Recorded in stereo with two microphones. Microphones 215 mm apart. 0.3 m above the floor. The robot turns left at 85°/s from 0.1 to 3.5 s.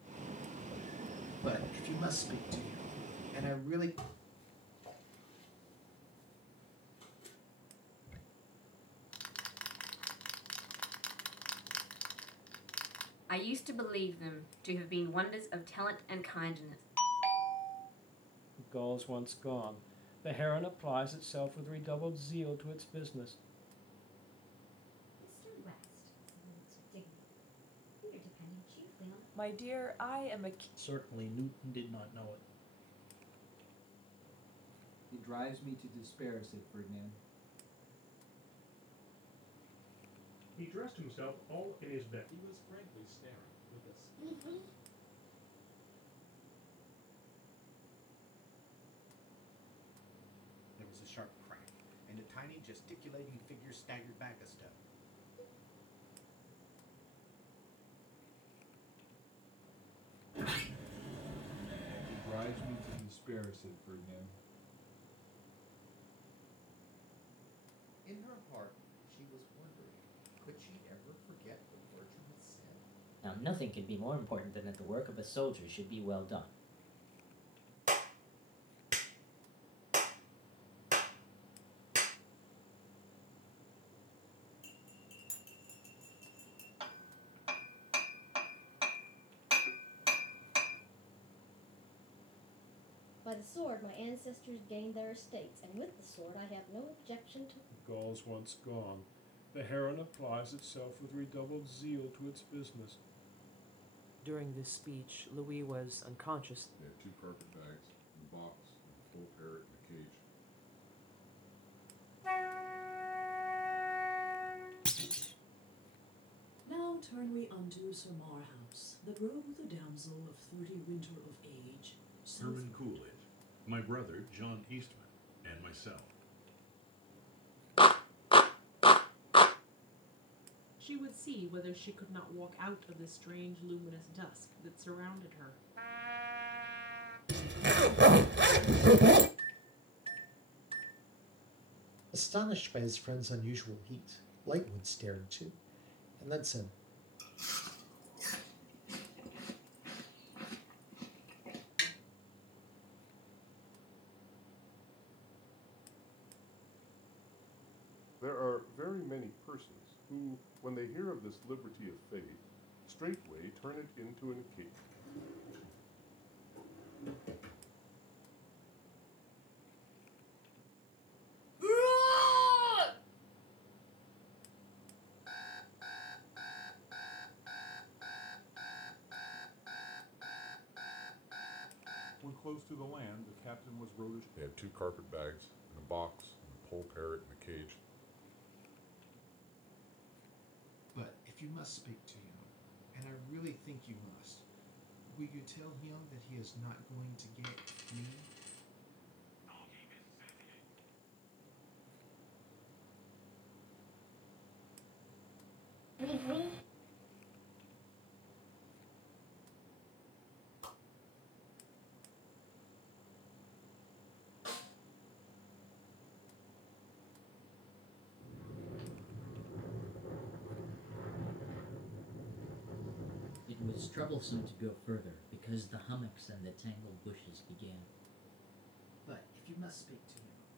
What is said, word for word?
But if he must speak to you, and I really... I used to believe them to have been wonders of talent and kindness. The goal's once gone. The heron applies itself with redoubled zeal to its business. Mister West, salutes with dignity. We are depending chiefly on... My dear, I am a... Certainly Newton did not know it. It drives me to despair, said Ferdinand. He dressed himself all in his bed. He was frankly staring with us. Mm-hmm. There was a sharp crack, and a tiny gesticulating figure staggered back a step. It drives me to despair, said Ferdinand. In her heart, she was wondering, could she ever forget what Bertram had said? Now, nothing could be more important than that the work of a soldier should be well done. By the sword my ancestors gained their estates, and with the sword I have no objection to... The Gaul's once gone. The heron applies itself with redoubled zeal to its business. During this speech, Louis was unconscious. They had two carpet bags, a box, a full parrot, and a cage. Now turn we unto Sir Marhaus, the grove with a damsel of thirty winter of age. Herman Coolidge, my brother John Eastman, and myself. She would see whether she could not walk out of the strange luminous dusk that surrounded her. Astonished by his friend's unusual heat, Lightwood stared too, and then said, "There are very many persons who, when they hear of this liberty of faith, straightway turn it into an occasion." When close to the land, the captain was rowed. They had two carpet bags, and a box, and a pole parrot, and a cage. But if you must speak to him, and I really think you must, will you tell him that he is not going to get me? Mm-hmm. It was troublesome to go further, because the hummocks and the tangled bushes began. But if you must speak to him,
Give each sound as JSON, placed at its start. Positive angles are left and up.
{"t": 1.4, "sound": "a man speaking", "azimuth_deg": 160, "distance_m": 3.5}
{"t": 4.0, "sound": "dishes clattering", "side_deg": 25, "distance_m": 2.5}
{"t": 8.1, "sound": "ticking", "side_deg": 5, "distance_m": 0.7}
{"t": 13.3, "sound": "a woman speaking", "side_deg": 50, "distance_m": 1.7}
{"t": 17.0, "sound": "a doorbell", "side_deg": 5, "distance_m": 1.6}
{"t": 18.6, "sound": "a man speaking", "side_deg": 5, "distance_m": 1.7}
{"t": 25.2, "sound": "a woman speaking", "side_deg": 60, "distance_m": 3.5}
{"t": 29.4, "sound": "a woman speaking", "side_deg": 5, "distance_m": 1.4}
{"t": 30.8, "sound": "a man speaking", "side_deg": 40, "distance_m": 1.8}
{"t": 35.1, "sound": "a man speaking", "side_deg": 10, "distance_m": 2.5}
{"t": 40.6, "sound": "a man speaking", "side_deg": 60, "distance_m": 4.5}
{"t": 42.3, "sound": "a man speaking", "side_deg": 70, "distance_m": 6.0}
{"t": 44.2, "sound": "a child speaking", "side_deg": -20, "distance_m": 2.5}
{"t": 50.8, "sound": "a man speaking", "side_deg": 45, "distance_m": 2.5}
{"t": 55.4, "sound": "a cowbell", "side_deg": 60, "distance_m": 3.5}
{"t": 60.3, "sound": "a sliding door", "side_deg": -25, "distance_m": 3.5}
{"t": 62.1, "sound": "a man speaking", "side_deg": 5, "distance_m": 2.5}
{"t": 68.0, "sound": "a man speaking", "side_deg": 40, "distance_m": 2.0}
{"t": 73.2, "sound": "a man speaking", "side_deg": 20, "distance_m": 2.5}
{"t": 77.9, "sound": "a clap", "side_deg": -35, "distance_m": 1.1}
{"t": 84.6, "sound": "cutlery clinking", "side_deg": 65, "distance_m": 4.5}
{"t": 86.8, "sound": "hammering", "side_deg": -25, "distance_m": 2.0}
{"t": 93.2, "sound": "a woman speaking", "side_deg": 25, "distance_m": 1.7}
{"t": 97.7, "sound": "a man speaking", "side_deg": 50, "distance_m": 1.7}
{"t": 104.2, "sound": "a woman speaking", "side_deg": -5, "distance_m": 0.9}
{"t": 106.8, "sound": "a man speaking", "side_deg": 65, "distance_m": 2.0}
{"t": 112.2, "sound": "a flute", "side_deg": 0, "distance_m": 1.4}
{"t": 114.8, "sound": "a clunk", "side_deg": 5, "distance_m": 0.6}
{"t": 116.7, "sound": "a woman speaking", "side_deg": 70, "distance_m": 4.5}
{"t": 122.4, "sound": "a man speaking", "side_deg": -35, "distance_m": 3.0}
{"t": 127.8, "sound": "a clap", "side_deg": 25, "distance_m": 0.7}
{"t": 130.8, "sound": "a woman speaking", "side_deg": -20, "distance_m": 2.5}
{"t": 135.8, "sound": "a trumpet", "side_deg": -50, "distance_m": 0.8}
{"t": 137.3, "sound": "a zipper", "side_deg": -55, "distance_m": 1.0}
{"t": 139.4, "sound": "a microwave", "side_deg": -25, "distance_m": 0.7}
{"t": 142.1, "sound": "a man speaking", "side_deg": -30, "distance_m": 1.6}
{"t": 147.2, "sound": "chewing", "side_deg": 10, "distance_m": 2.0}
{"t": 151.8, "sound": "tapping", "side_deg": 55, "distance_m": 1.9}
{"t": 158.2, "sound": "a man speaking", "side_deg": 15, "distance_m": 1.4}
{"t": 164.7, "sound": "a drawer", "side_deg": 55, "distance_m": 7.0}
{"t": 171.6, "sound": "a shout", "side_deg": 40, "distance_m": 2.5}
{"t": 175.3, "sound": "an alarm clock", "side_deg": 5, "distance_m": 2.0}
{"t": 182.2, "sound": "a man speaking", "side_deg": 25, "distance_m": 1.0}
{"t": 184.4, "sound": "a man speaking", "side_deg": -10, "distance_m": 1.0}
{"t": 190.9, "sound": "a man speaking", "side_deg": 40, "distance_m": 3.0}
{"t": 197.4, "sound": "a dropped coin", "side_deg": 80, "distance_m": 1.8}
{"t": 199.5, "sound": "whispering", "side_deg": 10, "distance_m": 3.0}
{"t": 206.0, "sound": "a child speaking", "side_deg": -5, "distance_m": 0.9}
{"t": 210.6, "sound": "a whoosh", "side_deg": 55, "distance_m": 5.5}
{"t": 214.4, "sound": "a snare drum", "side_deg": 65, "distance_m": 6.0}
{"t": 218.2, "sound": "snoring", "side_deg": 75, "distance_m": 6.0}
{"t": 223.5, "sound": "a man speaking", "side_deg": 50, "distance_m": 3.5}
{"t": 229.1, "sound": "a man speaking", "side_deg": 60, "distance_m": 6.0}